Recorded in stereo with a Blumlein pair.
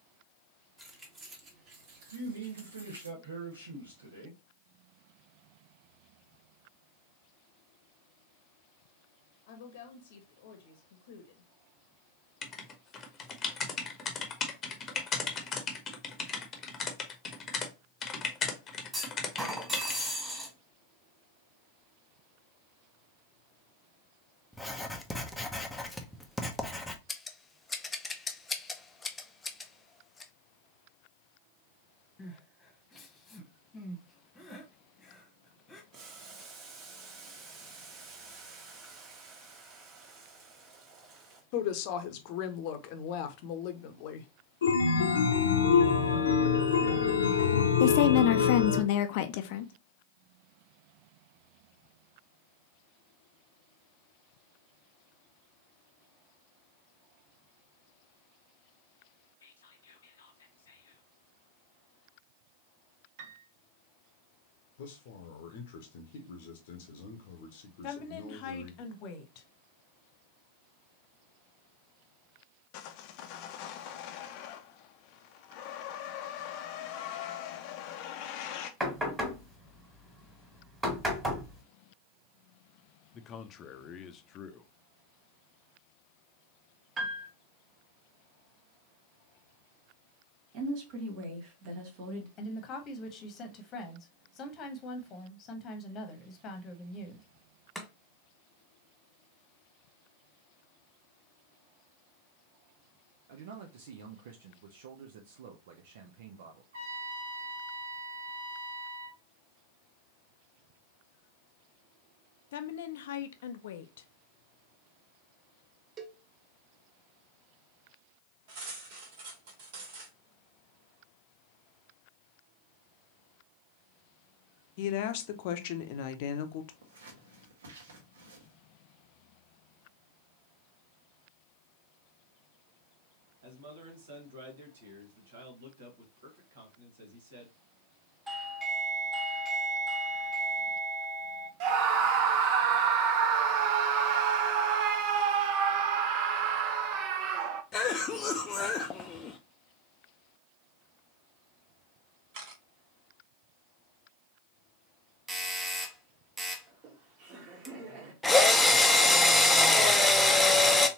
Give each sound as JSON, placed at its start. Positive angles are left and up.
{"t": 0.8, "sound": "keys jangling", "azimuth_deg": -10, "distance_m": 1.6}
{"t": 2.1, "sound": "a man speaking", "azimuth_deg": -70, "distance_m": 1.9}
{"t": 9.5, "sound": "a woman speaking", "azimuth_deg": 55, "distance_m": 0.9}
{"t": 12.4, "sound": "writing", "azimuth_deg": 25, "distance_m": 1.0}
{"t": 18.9, "sound": "a clunk", "azimuth_deg": -10, "distance_m": 2.0}
{"t": 24.5, "sound": "writing", "azimuth_deg": 0, "distance_m": 0.7}
{"t": 27.1, "sound": "scissors", "azimuth_deg": 10, "distance_m": 0.6}
{"t": 32.2, "sound": "crying", "azimuth_deg": 15, "distance_m": 1.3}
{"t": 35.9, "sound": "boiling", "azimuth_deg": -35, "distance_m": 1.4}
{"t": 41.5, "sound": "a woman speaking", "azimuth_deg": 45, "distance_m": 0.8}
{"t": 44.6, "sound": "a chime", "azimuth_deg": 65, "distance_m": 0.8}
{"t": 47.8, "sound": "a woman speaking", "azimuth_deg": 50, "distance_m": 0.5}
{"t": 59.4, "sound": "whispering", "azimuth_deg": 65, "distance_m": 0.7}
{"t": 63.2, "sound": "a piano", "azimuth_deg": -50, "distance_m": 0.9}
{"t": 64.8, "sound": "a man speaking", "azimuth_deg": 55, "distance_m": 0.8}
{"t": 67.8, "sound": "a woman speaking", "azimuth_deg": 45, "distance_m": 1.0}
{"t": 72.7, "sound": "sawing", "azimuth_deg": 45, "distance_m": 0.6}
{"t": 78.8, "sound": "knocking", "azimuth_deg": -15, "distance_m": 1.8}
{"t": 83.1, "sound": "a man speaking", "azimuth_deg": 30, "distance_m": 0.7}
{"t": 87.0, "sound": "a piano", "azimuth_deg": -25, "distance_m": 1.0}
{"t": 90.5, "sound": "a woman speaking", "azimuth_deg": -45, "distance_m": 1.7}
{"t": 92.4, "sound": "a woman speaking", "azimuth_deg": 30, "distance_m": 1.1}
{"t": 97.8, "sound": "chopping", "azimuth_deg": -5, "distance_m": 1.8}
{"t": 103.3, "sound": "a man speaking", "azimuth_deg": -55, "distance_m": 0.6}
{"t": 106.7, "sound": "a trumpet", "azimuth_deg": -65, "distance_m": 1.6}
{"t": 112.5, "sound": "a woman speaking", "azimuth_deg": 60, "distance_m": 0.5}
{"t": 116.0, "sound": "a cowbell", "azimuth_deg": -30, "distance_m": 0.6}
{"t": 118.5, "sound": "cutlery clinking", "azimuth_deg": -50, "distance_m": 1.6}
{"t": 124.8, "sound": "a woman speaking", "azimuth_deg": 50, "distance_m": 0.7}
{"t": 126.8, "sound": "scissors", "azimuth_deg": -65, "distance_m": 1.3}
{"t": 133.4, "sound": "a man speaking", "azimuth_deg": -60, "distance_m": 1.9}
{"t": 138.3, "sound": "a doorbell", "azimuth_deg": -10, "distance_m": 1.0}
{"t": 141.6, "sound": "a scream", "azimuth_deg": -45, "distance_m": 0.9}
{"t": 147.7, "sound": "a cough", "azimuth_deg": 25, "distance_m": 0.6}
{"t": 152.3, "sound": "a camera shutter", "azimuth_deg": -50, "distance_m": 1.7}
{"t": 155.3, "sound": "a doorbell", "azimuth_deg": -15, "distance_m": 0.9}
{"t": 156.7, "sound": "laughter", "azimuth_deg": -40, "distance_m": 1.4}
{"t": 158.2, "sound": "a drill", "azimuth_deg": 0, "distance_m": 0.7}